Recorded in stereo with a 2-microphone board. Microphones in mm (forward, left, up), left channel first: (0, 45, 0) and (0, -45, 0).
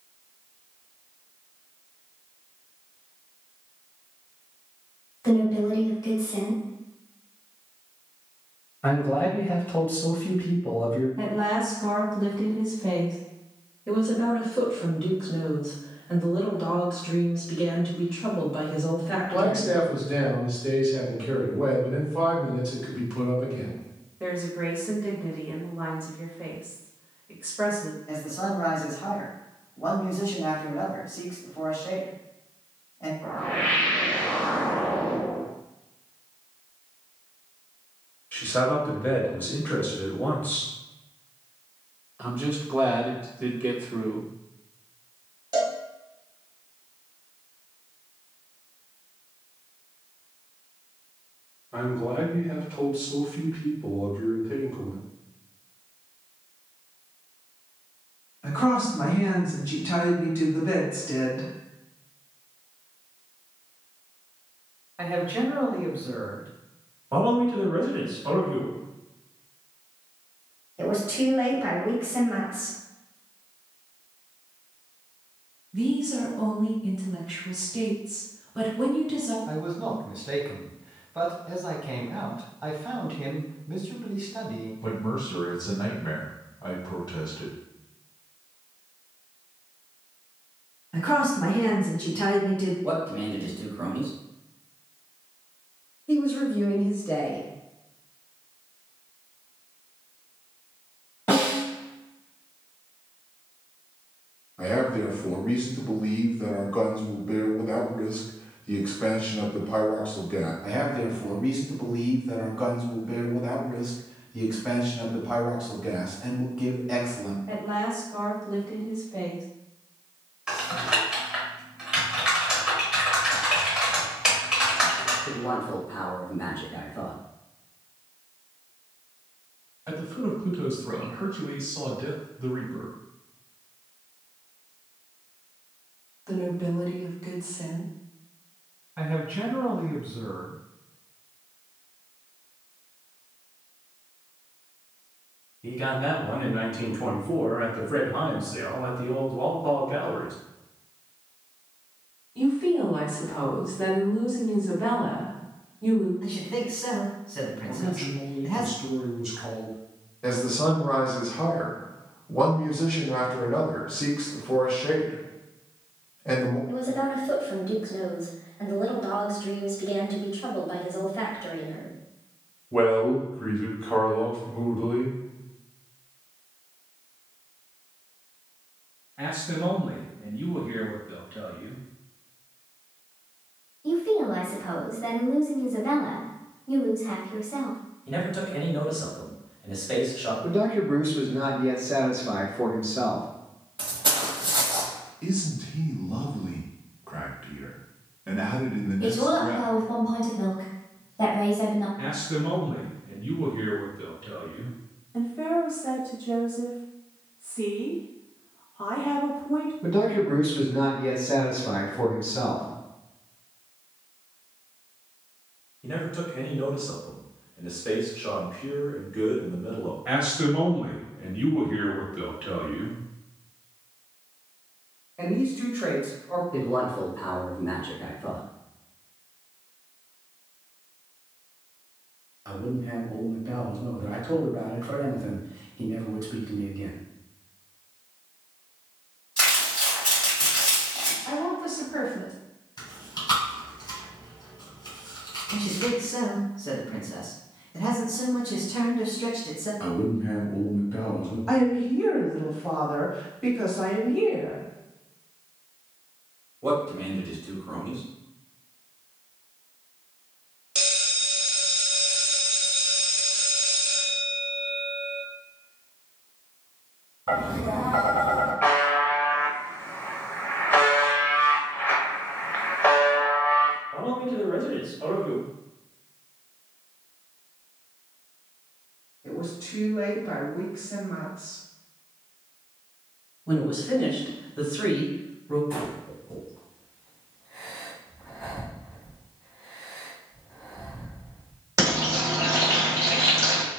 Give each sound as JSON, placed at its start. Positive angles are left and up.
{"t": 5.2, "sound": "a woman speaking", "side_deg": 40, "distance_m": 1.7}
{"t": 8.8, "sound": "a man speaking", "side_deg": 20, "distance_m": 1.1}
{"t": 11.2, "sound": "a woman speaking", "side_deg": -50, "distance_m": 1.9}
{"t": 13.9, "sound": "a woman speaking", "side_deg": 10, "distance_m": 1.4}
{"t": 19.3, "sound": "a man speaking", "side_deg": -10, "distance_m": 1.5}
{"t": 24.2, "sound": "a woman speaking", "side_deg": -20, "distance_m": 1.1}
{"t": 28.1, "sound": "a man speaking", "side_deg": 35, "distance_m": 1.5}
{"t": 33.2, "sound": "a whoosh", "side_deg": 15, "distance_m": 0.8}
{"t": 38.3, "sound": "a man speaking", "side_deg": 20, "distance_m": 1.0}
{"t": 42.2, "sound": "a man speaking", "side_deg": -20, "distance_m": 0.9}
{"t": 45.5, "sound": "a cowbell", "side_deg": -50, "distance_m": 1.1}
{"t": 51.7, "sound": "a man speaking", "side_deg": -10, "distance_m": 1.6}
{"t": 58.4, "sound": "a woman speaking", "side_deg": 25, "distance_m": 1.6}
{"t": 65.0, "sound": "a man speaking", "side_deg": -20, "distance_m": 1.0}
{"t": 67.1, "sound": "a man speaking", "side_deg": -45, "distance_m": 1.3}
{"t": 70.8, "sound": "a woman speaking", "side_deg": -25, "distance_m": 1.3}
{"t": 75.7, "sound": "a woman speaking", "side_deg": -5, "distance_m": 1.7}
{"t": 79.5, "sound": "a man speaking", "side_deg": -15, "distance_m": 1.5}
{"t": 84.8, "sound": "a man speaking", "side_deg": 50, "distance_m": 1.8}
{"t": 90.9, "sound": "a woman speaking", "side_deg": 15, "distance_m": 2.0}
{"t": 92.8, "sound": "a man speaking", "side_deg": -20, "distance_m": 1.0}
{"t": 96.1, "sound": "a woman speaking", "side_deg": 25, "distance_m": 0.9}
{"t": 101.3, "sound": "a snare drum", "side_deg": 25, "distance_m": 1.7}
{"t": 104.6, "sound": "a man speaking", "side_deg": 15, "distance_m": 0.9}
{"t": 110.6, "sound": "a man speaking", "side_deg": -10, "distance_m": 1.3}
{"t": 117.5, "sound": "a woman speaking", "side_deg": -40, "distance_m": 1.2}
{"t": 120.5, "sound": "typing on a keyboard", "side_deg": -10, "distance_m": 1.1}
{"t": 125.2, "sound": "a man speaking", "side_deg": 25, "distance_m": 1.1}
{"t": 129.9, "sound": "a man speaking", "side_deg": -30, "distance_m": 1.5}
{"t": 136.3, "sound": "a woman speaking", "side_deg": -40, "distance_m": 1.4}
{"t": 139.0, "sound": "a man speaking", "side_deg": -15, "distance_m": 1.8}
{"t": 145.6, "sound": "a man speaking", "side_deg": 40, "distance_m": 1.9}
{"t": 152.3, "sound": "a woman speaking", "side_deg": 10, "distance_m": 1.6}
{"t": 156.2, "sound": "a man speaking", "side_deg": 15, "distance_m": 2.0}
{"t": 157.7, "sound": "a man speaking", "side_deg": -5, "distance_m": 1.3}
{"t": 160.2, "sound": "a man speaking", "side_deg": 10, "distance_m": 1.0}
{"t": 166.7, "sound": "a woman speaking", "side_deg": 30, "distance_m": 1.6}
{"t": 172.7, "sound": "a man speaking", "side_deg": 0, "distance_m": 1.2}
{"t": 179.2, "sound": "a man speaking", "side_deg": -20, "distance_m": 1.5}
{"t": 183.8, "sound": "a woman speaking", "side_deg": 35, "distance_m": 1.4}
{"t": 188.1, "sound": "a man speaking", "side_deg": 5, "distance_m": 1.6}
{"t": 190.4, "sound": "a man speaking", "side_deg": -25, "distance_m": 0.9}
{"t": 193.8, "sound": "footsteps", "side_deg": -80, "distance_m": 1.2}
{"t": 195.2, "sound": "a man speaking", "side_deg": -15, "distance_m": 0.9}
{"t": 199.0, "sound": "a woman speaking", "side_deg": 45, "distance_m": 1.5}
{"t": 202.0, "sound": "a man speaking", "side_deg": -45, "distance_m": 1.9}
{"t": 205.1, "sound": "a woman speaking", "side_deg": 25, "distance_m": 1.1}
{"t": 209.8, "sound": "a man speaking", "side_deg": 15, "distance_m": 1.9}
{"t": 215.8, "sound": "a man speaking", "side_deg": 10, "distance_m": 1.1}
{"t": 220.1, "sound": "a man speaking", "side_deg": -15, "distance_m": 1.1}
{"t": 225.2, "sound": "a man speaking", "side_deg": -20, "distance_m": 1.2}
{"t": 226.5, "sound": "a man speaking", "side_deg": 20, "distance_m": 1.1}
{"t": 232.4, "sound": "a man speaking", "side_deg": -40, "distance_m": 1.3}
{"t": 239.4, "sound": "crumpling", "side_deg": 10, "distance_m": 1.7}
{"t": 241.2, "sound": "a woman speaking", "side_deg": 35, "distance_m": 1.6}
{"t": 242.8, "sound": "chewing", "side_deg": 50, "distance_m": 1.9}
{"t": 245.5, "sound": "a man speaking", "side_deg": 45, "distance_m": 1.5}
{"t": 249.8, "sound": "a man speaking", "side_deg": 25, "distance_m": 1.6}
{"t": 251.5, "sound": "a woman speaking", "side_deg": 5, "distance_m": 1.3}
{"t": 256.6, "sound": "a man speaking", "side_deg": -35, "distance_m": 1.8}
{"t": 260.8, "sound": "a bell", "side_deg": -10, "distance_m": 0.8}
{"t": 267.3, "sound": "tapping", "side_deg": -60, "distance_m": 1.1}
{"t": 268.6, "sound": "a buzzer", "side_deg": 25, "distance_m": 0.6}
{"t": 273.9, "sound": "a man speaking", "side_deg": -5, "distance_m": 1.3}
{"t": 279.2, "sound": "a woman speaking", "side_deg": 30, "distance_m": 1.4}
{"t": 283.5, "sound": "a woman speaking", "side_deg": 20, "distance_m": 2.0}
{"t": 285.7, "sound": "breathing", "side_deg": 15, "distance_m": 1.9}
{"t": 291.8, "sound": "frying", "side_deg": -35, "distance_m": 1.3}